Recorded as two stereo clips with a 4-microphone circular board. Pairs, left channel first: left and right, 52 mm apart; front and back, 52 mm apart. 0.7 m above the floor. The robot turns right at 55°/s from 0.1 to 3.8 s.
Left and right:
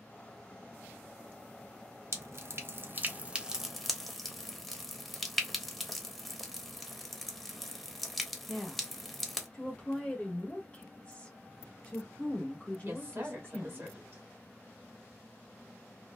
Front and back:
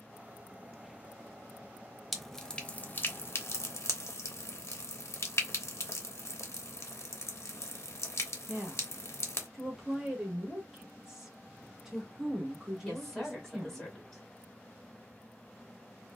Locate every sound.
2.1 s dripping: 95° right, 0.6 m; by 9.5 s straight ahead, 0.6 m
8.5 s a woman speaking: 115° left, 1.1 m
12.8 s a woman speaking: 80° right, 1.6 m